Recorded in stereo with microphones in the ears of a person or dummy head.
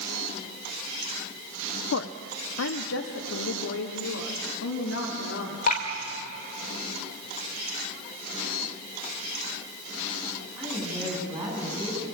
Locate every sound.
1.9 s a woman speaking: 65° left (ahead or behind), 0.6 m; by 5.6 s 70° left (ahead or behind), 3.5 m
5.7 s dripping: 45° left (ahead or behind), 3 m
10.6 s a woman speaking: 25° right (ahead or behind), 9.5 m